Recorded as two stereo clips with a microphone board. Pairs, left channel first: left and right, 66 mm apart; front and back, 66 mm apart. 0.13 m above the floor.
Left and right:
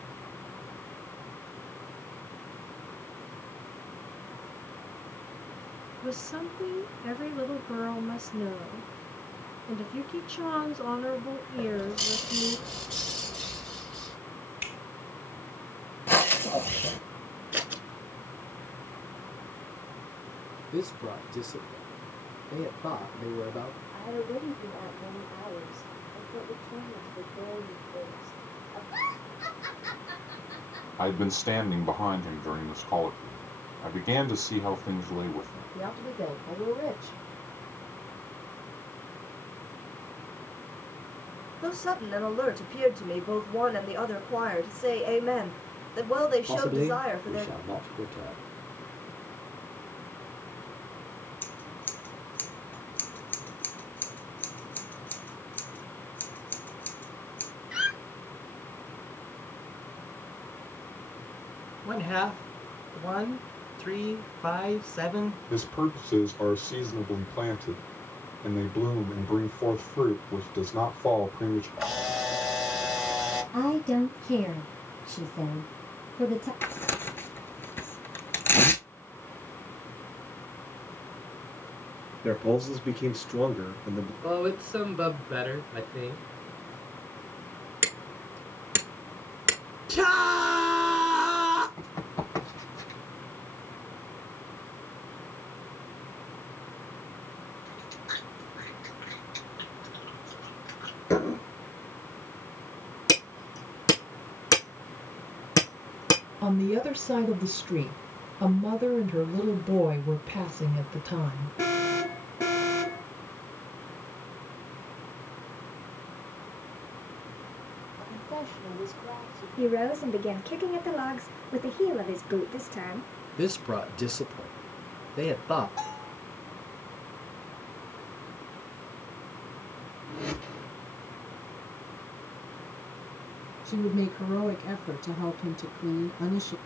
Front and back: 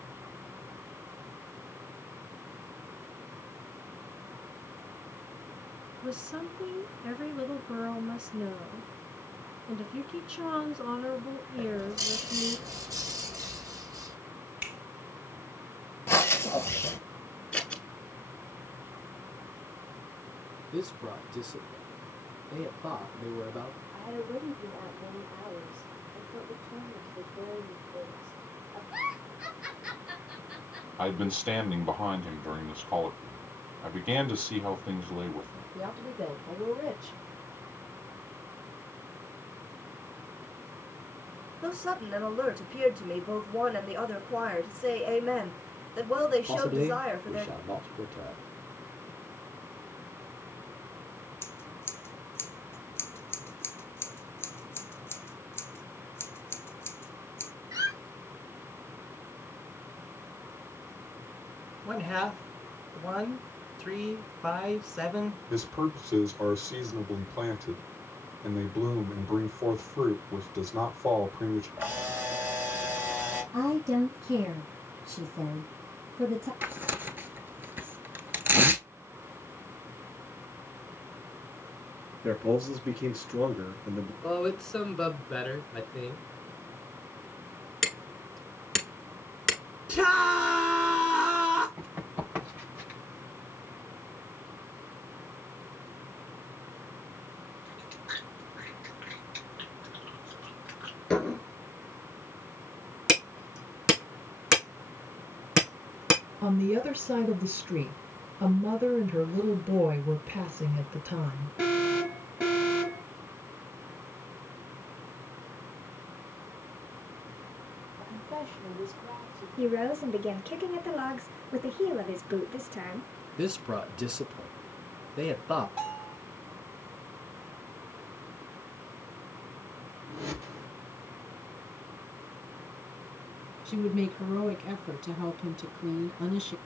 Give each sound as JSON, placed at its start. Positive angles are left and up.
{"t": 6.0, "sound": "a woman speaking", "azimuth_deg": 140, "distance_m": 1.1}
{"t": 11.6, "sound": "a bird", "azimuth_deg": 165, "distance_m": 1.9}
{"t": 14.6, "sound": "a finger snap", "azimuth_deg": -130, "distance_m": 1.8}
{"t": 16.1, "sound": "breathing", "azimuth_deg": 40, "distance_m": 0.6}
{"t": 17.5, "sound": "scissors", "azimuth_deg": -60, "distance_m": 1.0}
{"t": 20.7, "sound": "a man speaking", "azimuth_deg": 105, "distance_m": 4.0}
{"t": 23.9, "sound": "a woman speaking", "azimuth_deg": 125, "distance_m": 3.0}
{"t": 28.9, "sound": "a giggle", "azimuth_deg": 105, "distance_m": 0.9}
{"t": 31.0, "sound": "a man speaking", "azimuth_deg": 115, "distance_m": 3.5}
{"t": 35.8, "sound": "a woman speaking", "azimuth_deg": 120, "distance_m": 2.5}
{"t": 41.6, "sound": "a woman speaking", "azimuth_deg": 135, "distance_m": 1.7}
{"t": 46.5, "sound": "a man speaking", "azimuth_deg": -130, "distance_m": 2.0}
{"t": 51.4, "sound": "scissors", "azimuth_deg": 40, "distance_m": 0.6}
{"t": 57.7, "sound": "a squeak", "azimuth_deg": -165, "distance_m": 0.6}
{"t": 61.9, "sound": "a man speaking", "azimuth_deg": 120, "distance_m": 1.5}
{"t": 65.5, "sound": "a man speaking", "azimuth_deg": 140, "distance_m": 3.0}
{"t": 71.8, "sound": "a camera shutter", "azimuth_deg": -160, "distance_m": 1.5}
{"t": 73.5, "sound": "a woman speaking", "azimuth_deg": 155, "distance_m": 2.5}
{"t": 76.6, "sound": "tearing paper", "azimuth_deg": 130, "distance_m": 0.7}
{"t": 82.2, "sound": "a man speaking", "azimuth_deg": 175, "distance_m": 1.8}
{"t": 84.2, "sound": "a man speaking", "azimuth_deg": -65, "distance_m": 1.1}
{"t": 87.8, "sound": "hammering", "azimuth_deg": -80, "distance_m": 1.0}
{"t": 89.9, "sound": "a scream", "azimuth_deg": -150, "distance_m": 1.8}
{"t": 91.8, "sound": "running footsteps", "azimuth_deg": 120, "distance_m": 4.5}
{"t": 97.7, "sound": "chewing", "azimuth_deg": 115, "distance_m": 2.5}
{"t": 101.1, "sound": "dishes clattering", "azimuth_deg": 80, "distance_m": 1.5}
{"t": 103.1, "sound": "hammering", "azimuth_deg": 100, "distance_m": 3.0}
{"t": 106.4, "sound": "a woman speaking", "azimuth_deg": -135, "distance_m": 2.0}
{"t": 111.6, "sound": "an alarm", "azimuth_deg": 115, "distance_m": 3.5}
{"t": 118.0, "sound": "a woman speaking", "azimuth_deg": 120, "distance_m": 3.5}
{"t": 119.6, "sound": "a woman speaking", "azimuth_deg": 135, "distance_m": 2.0}
{"t": 123.4, "sound": "a man speaking", "azimuth_deg": 145, "distance_m": 1.0}
{"t": 125.8, "sound": "a bell", "azimuth_deg": 110, "distance_m": 4.5}
{"t": 130.1, "sound": "a whoosh", "azimuth_deg": 155, "distance_m": 2.0}
{"t": 133.7, "sound": "a woman speaking", "azimuth_deg": 100, "distance_m": 2.5}